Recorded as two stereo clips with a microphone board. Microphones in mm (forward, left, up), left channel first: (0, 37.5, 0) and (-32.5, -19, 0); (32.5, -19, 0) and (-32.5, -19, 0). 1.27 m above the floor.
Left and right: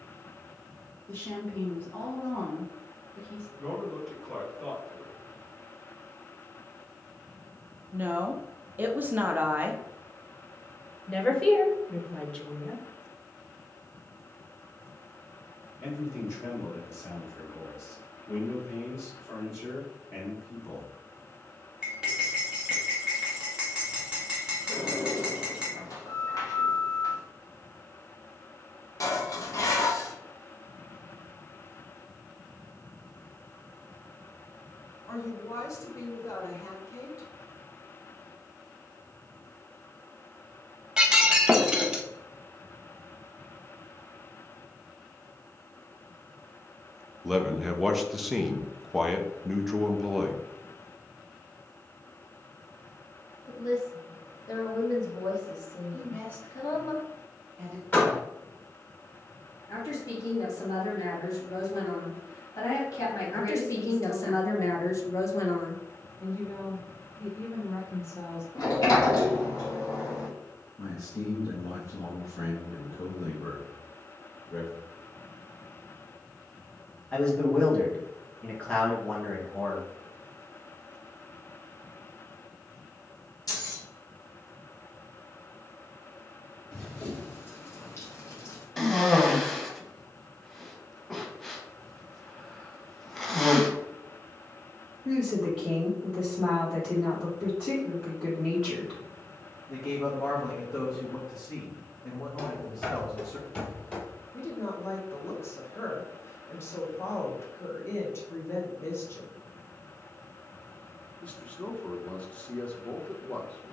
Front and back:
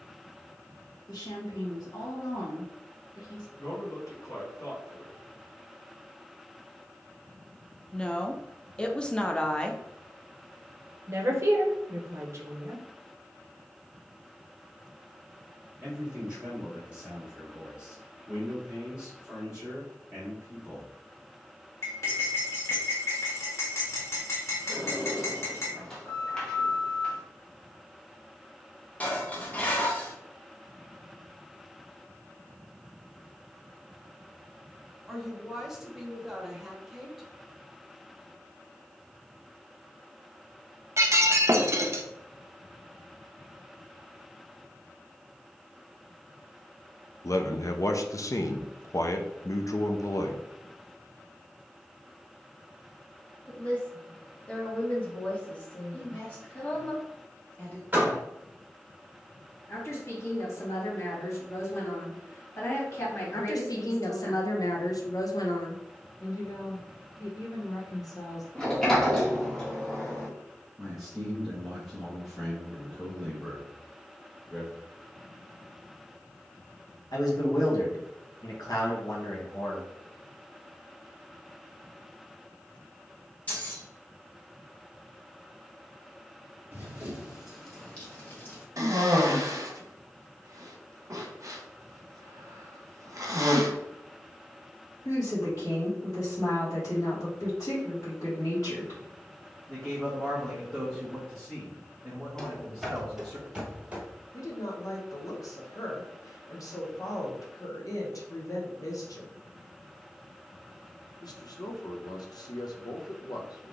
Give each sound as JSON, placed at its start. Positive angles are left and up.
{"t": 1.1, "sound": "a woman speaking", "azimuth_deg": 5, "distance_m": 1.4}
{"t": 3.6, "sound": "a man speaking", "azimuth_deg": -30, "distance_m": 2.0}
{"t": 7.9, "sound": "a woman speaking", "azimuth_deg": -70, "distance_m": 0.6}
{"t": 11.1, "sound": "a woman speaking", "azimuth_deg": 135, "distance_m": 1.0}
{"t": 15.8, "sound": "a man speaking", "azimuth_deg": 105, "distance_m": 1.4}
{"t": 21.8, "sound": "cutlery clinking", "azimuth_deg": -45, "distance_m": 1.3}
{"t": 24.7, "sound": "a sliding door", "azimuth_deg": 75, "distance_m": 1.4}
{"t": 29.0, "sound": "dishes clattering", "azimuth_deg": 60, "distance_m": 0.8}
{"t": 35.1, "sound": "a woman speaking", "azimuth_deg": 95, "distance_m": 1.1}
{"t": 41.0, "sound": "breaking glass", "azimuth_deg": 170, "distance_m": 0.6}
{"t": 47.2, "sound": "a man speaking", "azimuth_deg": -35, "distance_m": 0.6}
{"t": 53.5, "sound": "a woman speaking", "azimuth_deg": 70, "distance_m": 1.6}
{"t": 55.9, "sound": "a woman speaking", "azimuth_deg": -60, "distance_m": 1.4}
{"t": 57.9, "sound": "a door slam", "azimuth_deg": 120, "distance_m": 1.4}
{"t": 59.7, "sound": "a woman speaking", "azimuth_deg": 45, "distance_m": 2.5}
{"t": 63.3, "sound": "a woman speaking", "azimuth_deg": 20, "distance_m": 0.9}
{"t": 66.2, "sound": "a woman speaking", "azimuth_deg": 20, "distance_m": 1.2}
{"t": 68.5, "sound": "a sliding door", "azimuth_deg": 80, "distance_m": 1.6}
{"t": 70.8, "sound": "a man speaking", "azimuth_deg": 85, "distance_m": 1.1}
{"t": 77.1, "sound": "a man speaking", "azimuth_deg": -10, "distance_m": 1.5}
{"t": 83.5, "sound": "keys jangling", "azimuth_deg": 65, "distance_m": 1.4}
{"t": 86.7, "sound": "running footsteps", "azimuth_deg": 130, "distance_m": 1.7}
{"t": 88.8, "sound": "a cough", "azimuth_deg": 145, "distance_m": 1.1}
{"t": 95.0, "sound": "a woman speaking", "azimuth_deg": -30, "distance_m": 1.9}
{"t": 99.7, "sound": "a man speaking", "azimuth_deg": 70, "distance_m": 1.4}
{"t": 102.4, "sound": "running footsteps", "azimuth_deg": 60, "distance_m": 1.3}
{"t": 104.3, "sound": "a woman speaking", "azimuth_deg": 20, "distance_m": 1.1}
{"t": 111.2, "sound": "a man speaking", "azimuth_deg": -5, "distance_m": 0.9}